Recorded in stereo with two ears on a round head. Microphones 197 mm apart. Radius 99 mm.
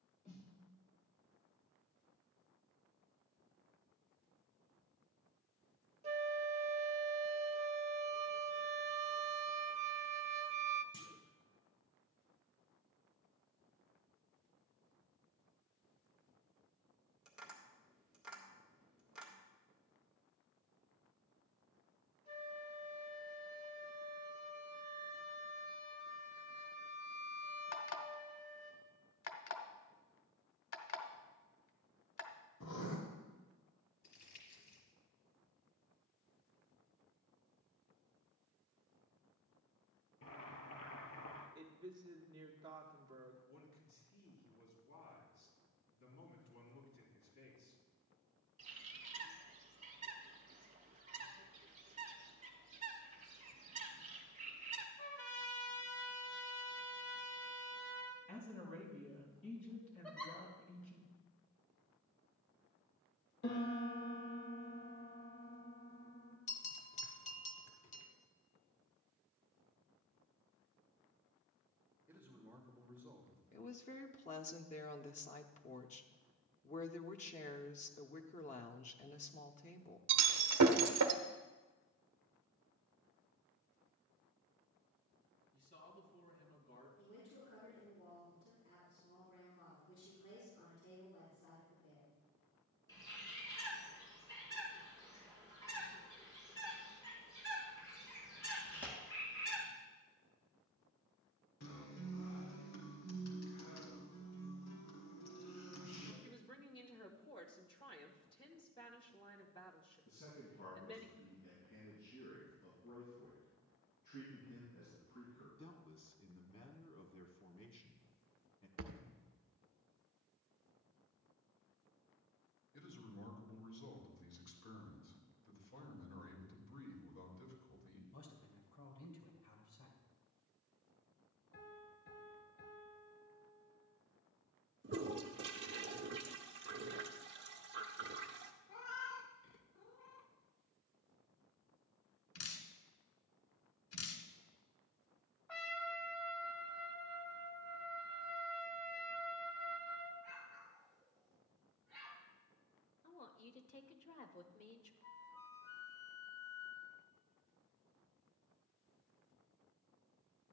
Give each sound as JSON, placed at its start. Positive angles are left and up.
{"t": 0.2, "sound": "a snare drum", "side_deg": 35, "distance_m": 5.0}
{"t": 6.0, "sound": "a flute", "side_deg": -30, "distance_m": 0.6}
{"t": 10.9, "sound": "a clunk", "side_deg": 20, "distance_m": 0.8}
{"t": 17.2, "sound": "tapping", "side_deg": -5, "distance_m": 1.9}
{"t": 22.2, "sound": "a flute", "side_deg": 25, "distance_m": 4.0}
{"t": 27.7, "sound": "an alarm clock", "side_deg": 65, "distance_m": 1.2}
{"t": 32.6, "sound": "writing", "side_deg": 80, "distance_m": 3.5}
{"t": 34.0, "sound": "crumpling", "side_deg": 60, "distance_m": 3.0}
{"t": 40.2, "sound": "boiling", "side_deg": 70, "distance_m": 2.5}
{"t": 41.5, "sound": "a woman speaking", "side_deg": -20, "distance_m": 1.2}
{"t": 43.5, "sound": "a man speaking", "side_deg": 65, "distance_m": 3.0}
{"t": 48.6, "sound": "a bird", "side_deg": -30, "distance_m": 1.3}
{"t": 55.0, "sound": "a trumpet", "side_deg": 55, "distance_m": 2.5}
{"t": 58.3, "sound": "a woman speaking", "side_deg": 35, "distance_m": 4.0}
{"t": 60.0, "sound": "a giggle", "side_deg": 5, "distance_m": 1.9}
{"t": 63.4, "sound": "a piano", "side_deg": 55, "distance_m": 2.0}
{"t": 66.5, "sound": "a bell", "side_deg": 30, "distance_m": 1.0}
{"t": 72.1, "sound": "a man speaking", "side_deg": -10, "distance_m": 1.9}
{"t": 73.5, "sound": "a woman speaking", "side_deg": 35, "distance_m": 0.8}
{"t": 80.1, "sound": "breaking glass", "side_deg": -80, "distance_m": 0.9}
{"t": 85.5, "sound": "a man speaking", "side_deg": 40, "distance_m": 3.0}
{"t": 87.0, "sound": "a woman speaking", "side_deg": 60, "distance_m": 5.0}
{"t": 92.9, "sound": "a bird", "side_deg": 15, "distance_m": 5.5}
{"t": 98.7, "sound": "tearing paper", "side_deg": 10, "distance_m": 1.9}
{"t": 101.6, "sound": "a guitar", "side_deg": 85, "distance_m": 2.5}
{"t": 106.2, "sound": "a woman speaking", "side_deg": 25, "distance_m": 1.8}
{"t": 110.0, "sound": "a man speaking", "side_deg": 45, "distance_m": 4.0}
{"t": 115.6, "sound": "a man speaking", "side_deg": 25, "distance_m": 1.3}
{"t": 118.8, "sound": "a thud", "side_deg": -65, "distance_m": 0.6}
{"t": 122.7, "sound": "a man speaking", "side_deg": 60, "distance_m": 2.5}
{"t": 128.1, "sound": "a man speaking", "side_deg": 65, "distance_m": 2.0}
{"t": 131.5, "sound": "a piano", "side_deg": 65, "distance_m": 2.0}
{"t": 134.8, "sound": "a toilet flushing", "side_deg": -50, "distance_m": 0.8}
{"t": 138.7, "sound": "a cat meowing", "side_deg": 65, "distance_m": 0.9}
{"t": 142.3, "sound": "dripping", "side_deg": 70, "distance_m": 1.2}
{"t": 145.5, "sound": "a trumpet", "side_deg": 5, "distance_m": 1.2}
{"t": 150.2, "sound": "an explosion", "side_deg": 0, "distance_m": 4.0}
{"t": 153.0, "sound": "a woman speaking", "side_deg": 30, "distance_m": 0.9}
{"t": 155.0, "sound": "a flute", "side_deg": 10, "distance_m": 0.6}